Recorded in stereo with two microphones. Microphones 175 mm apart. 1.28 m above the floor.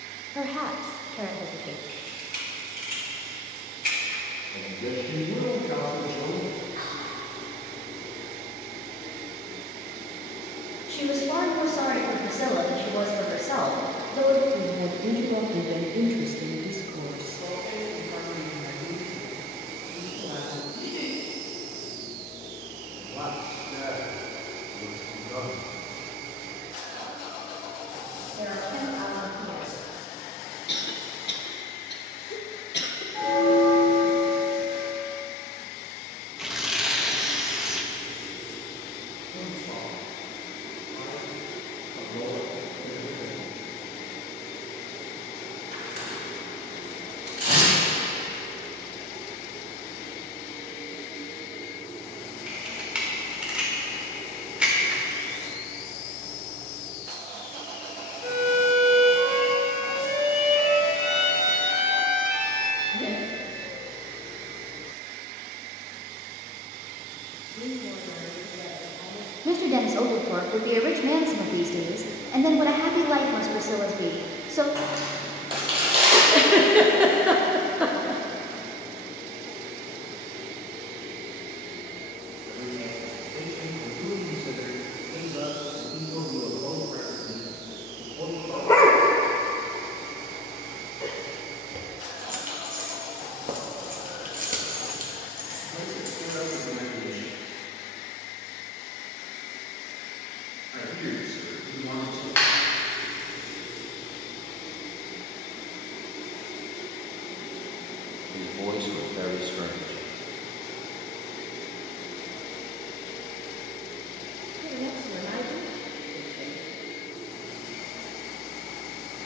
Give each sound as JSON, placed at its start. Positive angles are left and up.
{"t": 0.3, "sound": "a woman speaking", "side_deg": -5, "distance_m": 0.7}
{"t": 1.9, "sound": "a camera shutter", "side_deg": -55, "distance_m": 2.0}
{"t": 4.5, "sound": "a man speaking", "side_deg": 70, "distance_m": 1.5}
{"t": 6.8, "sound": "whispering", "side_deg": -55, "distance_m": 0.9}
{"t": 10.9, "sound": "a woman speaking", "side_deg": 40, "distance_m": 1.5}
{"t": 14.5, "sound": "a woman speaking", "side_deg": -60, "distance_m": 0.7}
{"t": 17.3, "sound": "a woman speaking", "side_deg": -55, "distance_m": 2.5}
{"t": 20.7, "sound": "a giggle", "side_deg": 75, "distance_m": 1.6}
{"t": 23.0, "sound": "a man speaking", "side_deg": 10, "distance_m": 2.5}
{"t": 28.4, "sound": "a woman speaking", "side_deg": -65, "distance_m": 2.0}
{"t": 30.7, "sound": "a cough", "side_deg": 80, "distance_m": 0.8}
{"t": 33.1, "sound": "a bell", "side_deg": -10, "distance_m": 1.9}
{"t": 36.4, "sound": "tearing paper", "side_deg": 0, "distance_m": 0.6}
{"t": 39.3, "sound": "a man speaking", "side_deg": 85, "distance_m": 1.3}
{"t": 45.7, "sound": "tearing paper", "side_deg": -70, "distance_m": 2.5}
{"t": 52.5, "sound": "a camera shutter", "side_deg": -5, "distance_m": 1.4}
{"t": 58.2, "sound": "a violin", "side_deg": -55, "distance_m": 2.0}
{"t": 62.9, "sound": "laughter", "side_deg": 5, "distance_m": 0.7}
{"t": 67.5, "sound": "a woman speaking", "side_deg": 25, "distance_m": 2.0}
{"t": 69.5, "sound": "a woman speaking", "side_deg": -15, "distance_m": 0.7}
{"t": 74.8, "sound": "footsteps", "side_deg": -20, "distance_m": 1.7}
{"t": 76.3, "sound": "a giggle", "side_deg": -10, "distance_m": 0.7}
{"t": 82.5, "sound": "a man speaking", "side_deg": -25, "distance_m": 2.5}
{"t": 88.5, "sound": "a dog barking", "side_deg": 20, "distance_m": 1.0}
{"t": 91.7, "sound": "keys jangling", "side_deg": -50, "distance_m": 0.8}
{"t": 95.6, "sound": "a man speaking", "side_deg": -20, "distance_m": 2.0}
{"t": 100.7, "sound": "a man speaking", "side_deg": 80, "distance_m": 1.8}
{"t": 102.4, "sound": "a clap", "side_deg": 15, "distance_m": 1.5}
{"t": 108.3, "sound": "a man speaking", "side_deg": -25, "distance_m": 0.7}
{"t": 114.6, "sound": "a woman speaking", "side_deg": -55, "distance_m": 0.6}